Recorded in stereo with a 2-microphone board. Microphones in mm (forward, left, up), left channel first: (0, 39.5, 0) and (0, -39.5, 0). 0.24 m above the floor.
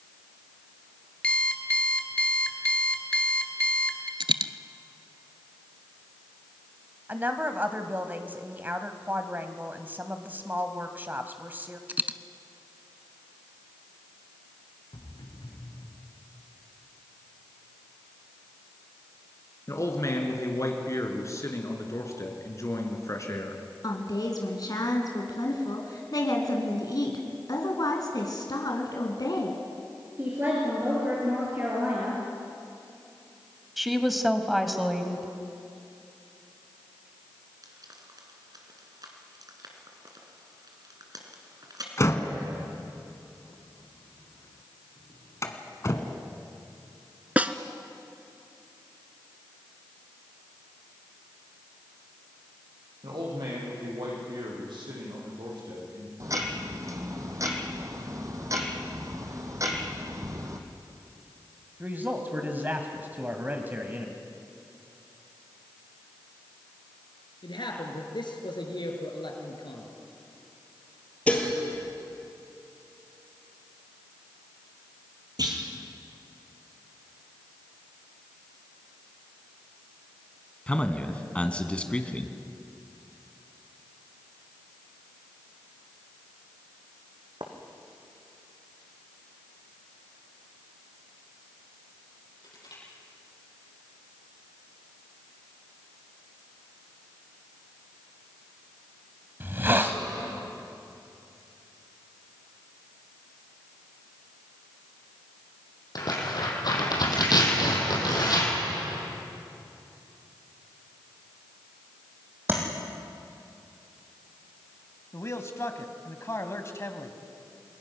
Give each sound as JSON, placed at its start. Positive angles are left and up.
{"t": 1.2, "sound": "an alarm clock", "side_deg": 15, "distance_m": 1.4}
{"t": 4.2, "sound": "a dropped coin", "side_deg": -90, "distance_m": 0.6}
{"t": 7.1, "sound": "a woman speaking", "side_deg": -25, "distance_m": 1.3}
{"t": 11.9, "sound": "a dropped coin", "side_deg": -20, "distance_m": 0.6}
{"t": 14.9, "sound": "footsteps", "side_deg": 75, "distance_m": 7.0}
{"t": 19.7, "sound": "a man speaking", "side_deg": 40, "distance_m": 3.0}
{"t": 23.8, "sound": "a woman speaking", "side_deg": 55, "distance_m": 2.5}
{"t": 30.2, "sound": "a woman speaking", "side_deg": -25, "distance_m": 5.0}
{"t": 33.8, "sound": "a woman speaking", "side_deg": 0, "distance_m": 1.4}
{"t": 37.6, "sound": "frying", "side_deg": -50, "distance_m": 2.5}
{"t": 42.0, "sound": "a door slam", "side_deg": 40, "distance_m": 1.6}
{"t": 47.4, "sound": "a snare drum", "side_deg": -20, "distance_m": 0.8}
{"t": 53.0, "sound": "a man speaking", "side_deg": -75, "distance_m": 7.5}
{"t": 56.2, "sound": "ticking", "side_deg": -45, "distance_m": 2.5}
{"t": 61.8, "sound": "a man speaking", "side_deg": -25, "distance_m": 1.6}
{"t": 67.4, "sound": "a man speaking", "side_deg": 70, "distance_m": 3.5}
{"t": 71.3, "sound": "dishes clattering", "side_deg": 15, "distance_m": 3.5}
{"t": 75.4, "sound": "a clunk", "side_deg": -55, "distance_m": 3.5}
{"t": 80.7, "sound": "a man speaking", "side_deg": 15, "distance_m": 1.7}
{"t": 87.4, "sound": "a splash", "side_deg": -70, "distance_m": 3.0}
{"t": 92.4, "sound": "crushing", "side_deg": 55, "distance_m": 9.0}
{"t": 99.4, "sound": "a hiss", "side_deg": -30, "distance_m": 1.4}
{"t": 106.0, "sound": "tearing paper", "side_deg": 55, "distance_m": 4.5}
{"t": 112.5, "sound": "tapping", "side_deg": -30, "distance_m": 4.0}
{"t": 115.1, "sound": "a man speaking", "side_deg": 35, "distance_m": 1.6}